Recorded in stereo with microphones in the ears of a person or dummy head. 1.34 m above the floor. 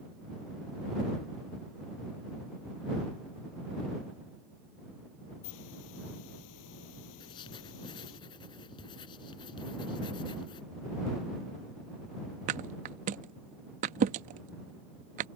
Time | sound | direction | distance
5.4 | a hiss | 65° left (ahead or behind) | ?
7.2 | writing | 30° left (ahead or behind) | ?
12.5 | a thud | 45° right (ahead or behind) | ?